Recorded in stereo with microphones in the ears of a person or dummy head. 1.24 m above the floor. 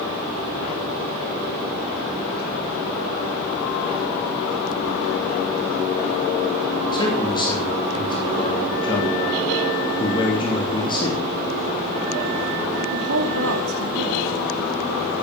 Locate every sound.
6.9 s a man speaking: 25° left (ahead or behind), 2.5 m
12.8 s a woman speaking: 75° right (ahead or behind), 2.5 m